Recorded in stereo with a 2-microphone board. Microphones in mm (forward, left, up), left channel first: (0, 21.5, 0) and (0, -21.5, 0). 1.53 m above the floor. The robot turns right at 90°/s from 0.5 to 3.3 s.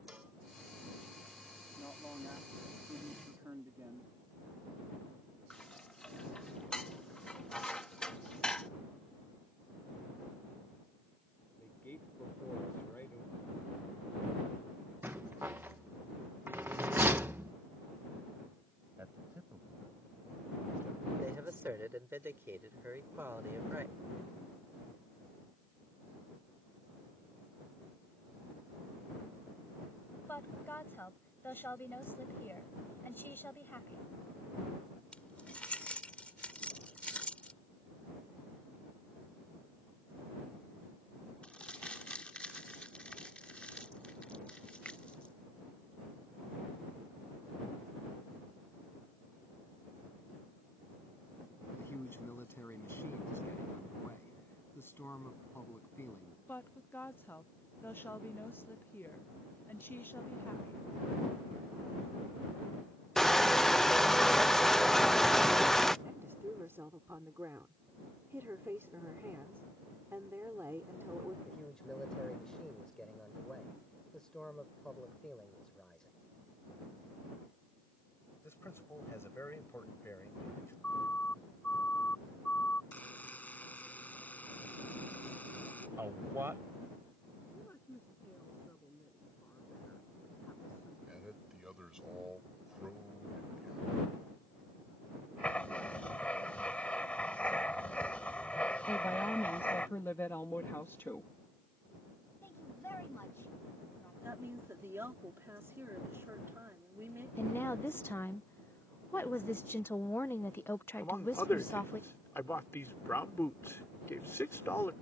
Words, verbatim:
Not long after, students returned again. The gate before us, right over. That's typical. They have asserted and vindicated her equality of right. But with God's help, there shall be no slip here, and she shall be happy. A huge military machine is getting underway. The storm of public feeling. But with God's help, there shall be no slip here, and she shall be happy. Agnes threw herself upon the ground, hid her face in her hands, and there lay until it was... A huge military machine was getting underway. The storm of public feeling was rising. This principle has a very important bearing in which... A what? At it, the others all crowed together. Oh, by all means, let her live at Elmwood House, too. Thank you very much. That means that the Yelp will pass here in a short time, and we may... And now, this time, what was this gentle warning that the oak tried Among to whisper softly? Things, I bought these brown boots, gave six dollars...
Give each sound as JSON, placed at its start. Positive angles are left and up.
{"t": 0.1, "sound": "a cowbell", "side_deg": -30}
{"t": 1.8, "sound": "a man speaking", "azimuth_deg": 130}
{"t": 5.5, "sound": "dishes clattering", "side_deg": 20}
{"t": 11.6, "sound": "a man speaking", "side_deg": 55}
{"t": 15.0, "sound": "a rattle", "side_deg": -60}
{"t": 19.0, "sound": "a man speaking", "side_deg": -75}
{"t": 21.2, "sound": "a man speaking", "side_deg": -70}
{"t": 30.3, "sound": "a woman speaking", "side_deg": 55}
{"t": 35.1, "sound": "keys jangling", "side_deg": 30}
{"t": 41.4, "sound": "crumpling", "side_deg": 30}
{"t": 44.9, "sound": "a finger snap", "side_deg": 30}
{"t": 51.8, "sound": "a man speaking", "side_deg": 70}
{"t": 56.5, "sound": "a woman speaking", "side_deg": 55}
{"t": 63.2, "sound": "crushing", "side_deg": 10}
{"t": 66.0, "sound": "a woman speaking", "side_deg": -75}
{"t": 71.5, "sound": "a man speaking", "side_deg": 15}
{"t": 78.4, "sound": "a man speaking", "side_deg": 85}
{"t": 80.8, "sound": "a siren", "side_deg": 50}
{"t": 82.9, "sound": "a buzzer", "side_deg": 40}
{"t": 86.0, "sound": "a man speaking", "side_deg": -70}
{"t": 87.5, "sound": "a woman speaking", "side_deg": 60}
{"t": 91.1, "sound": "a man speaking", "side_deg": -20}
{"t": 95.4, "sound": "writing", "side_deg": 30}
{"t": 98.9, "sound": "a woman speaking", "side_deg": 70}
{"t": 102.4, "sound": "a woman speaking", "side_deg": 85}
{"t": 104.2, "sound": "a woman speaking", "side_deg": -80}
{"t": 107.4, "sound": "a woman speaking", "side_deg": 65}
{"t": 111.0, "sound": "a man speaking", "side_deg": 90}